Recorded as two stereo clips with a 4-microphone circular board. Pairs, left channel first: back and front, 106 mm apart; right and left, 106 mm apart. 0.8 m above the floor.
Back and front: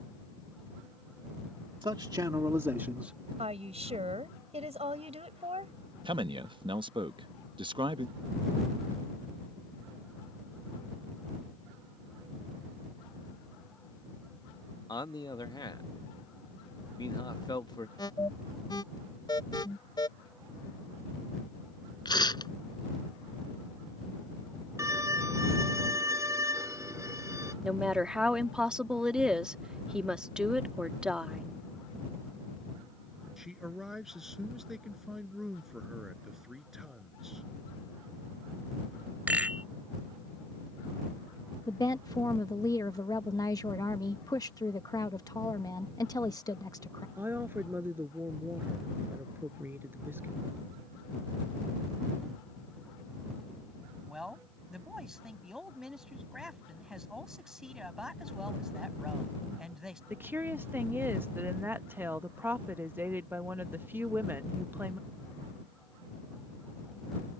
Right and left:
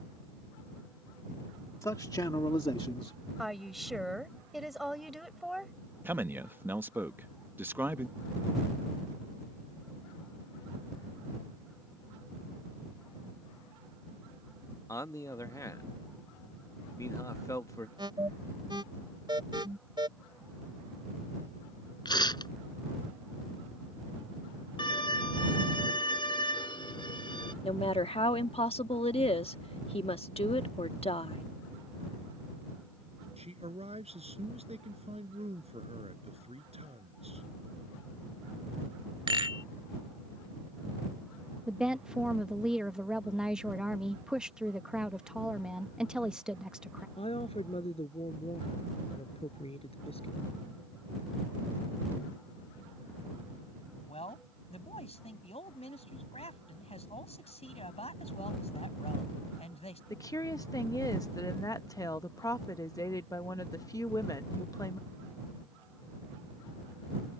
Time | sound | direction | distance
1.8 | a man speaking | 35° right | ?
3.4 | a woman speaking | straight ahead | ?
6.0 | a man speaking | 25° left | ?
14.9 | a man speaking | 140° right | ?
18.0 | an alarm | 130° left | ?
22.1 | tearing paper | 135° right | ?
24.8 | a violin | 60° right | ?
27.6 | a woman speaking | 80° right | ?
33.4 | a man speaking | 85° left | ?
39.3 | a rattle | 75° left | ?
41.7 | a woman speaking | 170° left | ?
47.2 | a woman speaking | 70° right | ?
54.1 | a man speaking | 85° right | ?
60.1 | a woman speaking | 60° right | ?